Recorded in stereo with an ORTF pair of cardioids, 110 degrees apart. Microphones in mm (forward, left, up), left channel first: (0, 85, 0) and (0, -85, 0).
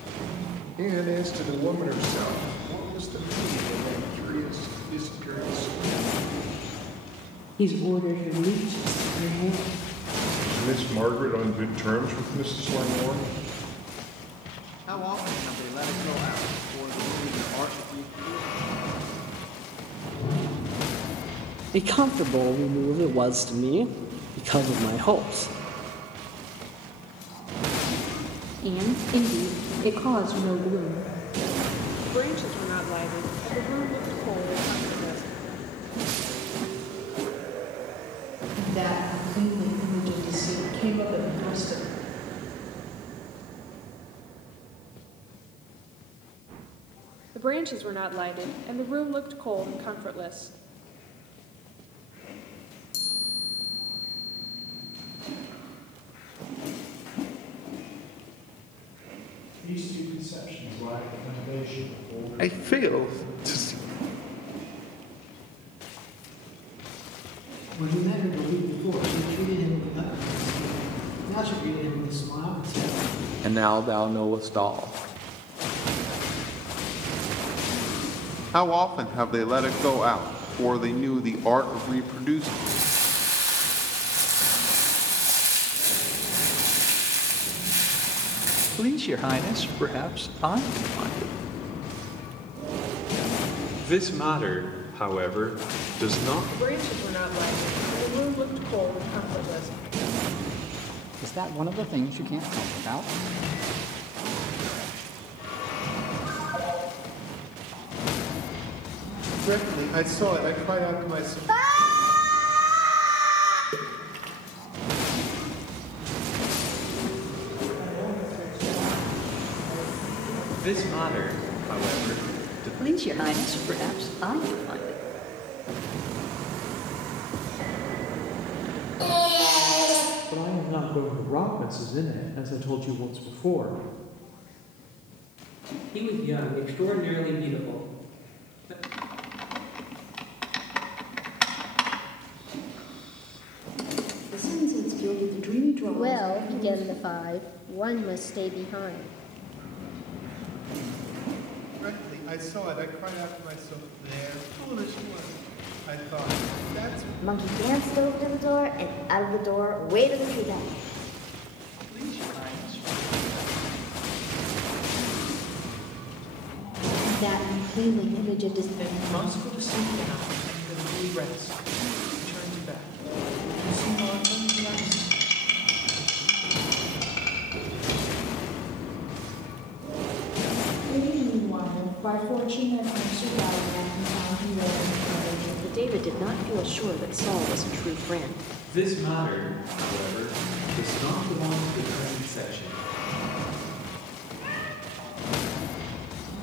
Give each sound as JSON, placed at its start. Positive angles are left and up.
{"t": 0.8, "sound": "a man speaking", "azimuth_deg": -60, "distance_m": 1.2}
{"t": 7.6, "sound": "a woman speaking", "azimuth_deg": 30, "distance_m": 1.3}
{"t": 10.4, "sound": "a man speaking", "azimuth_deg": -5, "distance_m": 1.4}
{"t": 14.9, "sound": "a man speaking", "azimuth_deg": 55, "distance_m": 1.0}
{"t": 20.0, "sound": "a whoosh", "azimuth_deg": 30, "distance_m": 1.0}
{"t": 21.7, "sound": "a man speaking", "azimuth_deg": -40, "distance_m": 0.6}
{"t": 28.6, "sound": "a woman speaking", "azimuth_deg": -20, "distance_m": 0.8}
{"t": 32.0, "sound": "a woman speaking", "azimuth_deg": 40, "distance_m": 1.2}
{"t": 38.6, "sound": "a woman speaking", "azimuth_deg": -50, "distance_m": 2.5}
{"t": 47.4, "sound": "a woman speaking", "azimuth_deg": -30, "distance_m": 0.8}
{"t": 52.9, "sound": "a chime", "azimuth_deg": 70, "distance_m": 3.0}
{"t": 59.6, "sound": "a man speaking", "azimuth_deg": 50, "distance_m": 6.0}
{"t": 62.4, "sound": "a man speaking", "azimuth_deg": 65, "distance_m": 0.6}
{"t": 67.8, "sound": "a man speaking", "azimuth_deg": 40, "distance_m": 4.5}
{"t": 73.4, "sound": "a man speaking", "azimuth_deg": -20, "distance_m": 0.6}
{"t": 78.5, "sound": "a man speaking", "azimuth_deg": 0, "distance_m": 0.9}
{"t": 82.7, "sound": "crumpling", "azimuth_deg": -20, "distance_m": 2.0}
{"t": 88.8, "sound": "a man speaking", "azimuth_deg": 0, "distance_m": 0.7}
{"t": 93.8, "sound": "a man speaking", "azimuth_deg": 5, "distance_m": 1.5}
{"t": 96.5, "sound": "a woman speaking", "azimuth_deg": 45, "distance_m": 1.4}
{"t": 101.2, "sound": "a man speaking", "azimuth_deg": -20, "distance_m": 0.7}
{"t": 106.2, "sound": "a ringtone", "azimuth_deg": 5, "distance_m": 5.0}
{"t": 109.5, "sound": "a man speaking", "azimuth_deg": -30, "distance_m": 1.8}
{"t": 111.5, "sound": "a shout", "azimuth_deg": -25, "distance_m": 0.8}
{"t": 113.7, "sound": "a splash", "azimuth_deg": -45, "distance_m": 1.2}
{"t": 117.8, "sound": "a woman speaking", "azimuth_deg": -35, "distance_m": 4.0}
{"t": 120.6, "sound": "a man speaking", "azimuth_deg": 10, "distance_m": 2.0}
{"t": 122.8, "sound": "a man speaking", "azimuth_deg": 0, "distance_m": 1.5}
{"t": 129.0, "sound": "a baby crying", "azimuth_deg": 35, "distance_m": 5.0}
{"t": 130.3, "sound": "a woman speaking", "azimuth_deg": 50, "distance_m": 1.2}
{"t": 135.9, "sound": "a man speaking", "azimuth_deg": 55, "distance_m": 5.5}
{"t": 138.8, "sound": "typing on a keyboard", "azimuth_deg": 5, "distance_m": 1.0}
{"t": 144.3, "sound": "a woman speaking", "azimuth_deg": 10, "distance_m": 2.5}
{"t": 145.9, "sound": "a woman speaking", "azimuth_deg": 25, "distance_m": 0.6}
{"t": 151.8, "sound": "a man speaking", "azimuth_deg": -70, "distance_m": 1.8}
{"t": 157.2, "sound": "a woman speaking", "azimuth_deg": 55, "distance_m": 1.2}
{"t": 161.9, "sound": "a man speaking", "azimuth_deg": 10, "distance_m": 4.0}
{"t": 167.0, "sound": "a woman speaking", "azimuth_deg": 35, "distance_m": 1.9}
{"t": 168.8, "sound": "a woman speaking", "azimuth_deg": 10, "distance_m": 2.5}
{"t": 174.0, "sound": "cutlery clinking", "azimuth_deg": 20, "distance_m": 3.0}
{"t": 177.5, "sound": "a cupboard door", "azimuth_deg": -45, "distance_m": 0.7}
{"t": 180.9, "sound": "a woman speaking", "azimuth_deg": 35, "distance_m": 6.0}
{"t": 185.6, "sound": "a woman speaking", "azimuth_deg": -5, "distance_m": 1.5}
{"t": 188.7, "sound": "a man speaking", "azimuth_deg": 55, "distance_m": 5.0}
{"t": 194.3, "sound": "a cat meowing", "azimuth_deg": 60, "distance_m": 4.5}